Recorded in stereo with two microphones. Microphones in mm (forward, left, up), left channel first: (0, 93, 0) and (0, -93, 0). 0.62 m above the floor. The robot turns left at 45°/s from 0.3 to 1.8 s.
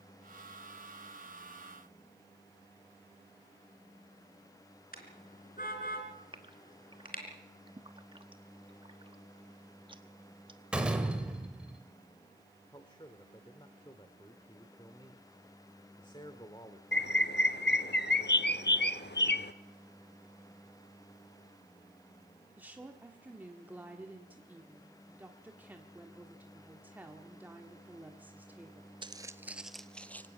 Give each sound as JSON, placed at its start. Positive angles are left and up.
{"t": 4.9, "sound": "a car horn", "side_deg": 50, "distance_m": 3.5}
{"t": 6.3, "sound": "a gasp", "side_deg": -25, "distance_m": 1.2}
{"t": 10.7, "sound": "a door slam", "side_deg": -5, "distance_m": 2.0}
{"t": 12.7, "sound": "a man speaking", "side_deg": 25, "distance_m": 1.4}
{"t": 16.9, "sound": "a bird", "side_deg": 65, "distance_m": 0.6}
{"t": 22.6, "sound": "a woman speaking", "side_deg": -10, "distance_m": 1.4}
{"t": 29.0, "sound": "footsteps", "side_deg": -25, "distance_m": 0.6}